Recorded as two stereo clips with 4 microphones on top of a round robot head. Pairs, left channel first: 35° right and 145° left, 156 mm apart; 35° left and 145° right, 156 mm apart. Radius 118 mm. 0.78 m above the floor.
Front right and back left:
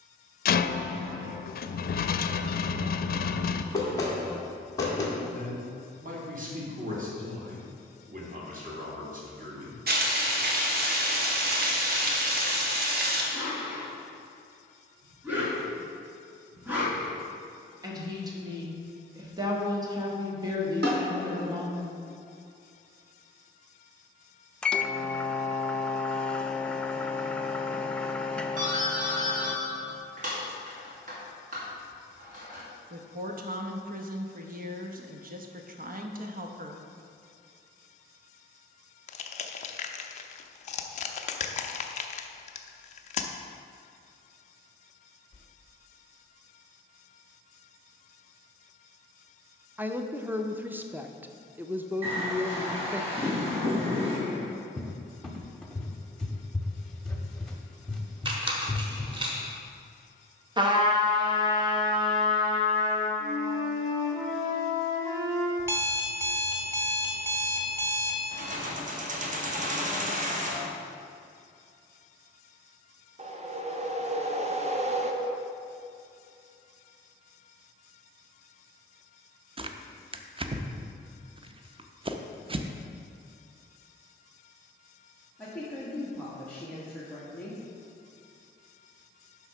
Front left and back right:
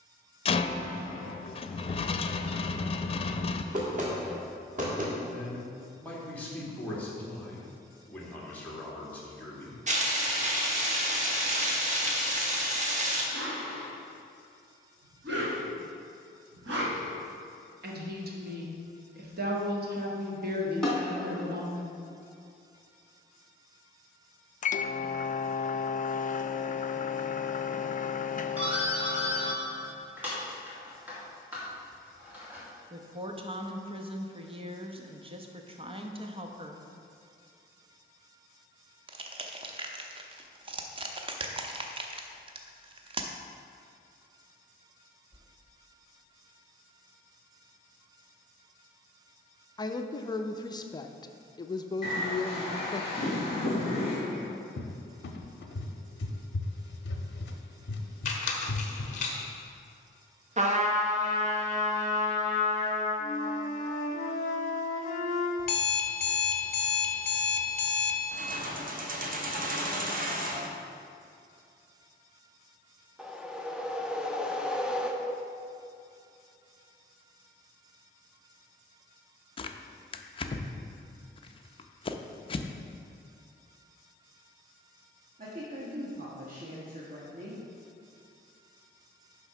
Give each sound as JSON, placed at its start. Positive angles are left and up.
{"t": 0.5, "sound": "a rattle", "azimuth_deg": -20, "distance_m": 0.5}
{"t": 3.7, "sound": "knocking", "azimuth_deg": -105, "distance_m": 1.7}
{"t": 5.3, "sound": "a man speaking", "azimuth_deg": 115, "distance_m": 2.0}
{"t": 9.9, "sound": "frying", "azimuth_deg": 170, "distance_m": 1.2}
{"t": 13.3, "sound": "a whoosh", "azimuth_deg": -140, "distance_m": 1.7}
{"t": 17.8, "sound": "a woman speaking", "azimuth_deg": -150, "distance_m": 1.5}
{"t": 20.8, "sound": "a snare drum", "azimuth_deg": 125, "distance_m": 3.0}
{"t": 24.6, "sound": "a microwave", "azimuth_deg": 45, "distance_m": 0.6}
{"t": 28.6, "sound": "a doorbell", "azimuth_deg": 140, "distance_m": 2.5}
{"t": 32.9, "sound": "a woman speaking", "azimuth_deg": 165, "distance_m": 0.9}
{"t": 39.1, "sound": "crushing", "azimuth_deg": -85, "distance_m": 0.6}
{"t": 45.3, "sound": "a whoosh", "azimuth_deg": -90, "distance_m": 0.9}
{"t": 49.8, "sound": "a woman speaking", "azimuth_deg": 75, "distance_m": 0.6}
{"t": 52.0, "sound": "a bird", "azimuth_deg": 90, "distance_m": 3.0}
{"t": 54.8, "sound": "a cupboard door", "azimuth_deg": 50, "distance_m": 0.7}
{"t": 58.2, "sound": "a squeak", "azimuth_deg": 80, "distance_m": 0.9}
{"t": 60.6, "sound": "a trumpet", "azimuth_deg": -165, "distance_m": 1.5}
{"t": 63.2, "sound": "a flute", "azimuth_deg": 75, "distance_m": 1.4}
{"t": 65.6, "sound": "an alarm clock", "azimuth_deg": 65, "distance_m": 0.9}
{"t": 68.3, "sound": "keys jangling", "azimuth_deg": -175, "distance_m": 1.1}
{"t": 73.2, "sound": "a whoosh", "azimuth_deg": 135, "distance_m": 0.8}
{"t": 79.6, "sound": "tearing paper", "azimuth_deg": 90, "distance_m": 0.6}
{"t": 85.4, "sound": "a woman speaking", "azimuth_deg": -120, "distance_m": 1.6}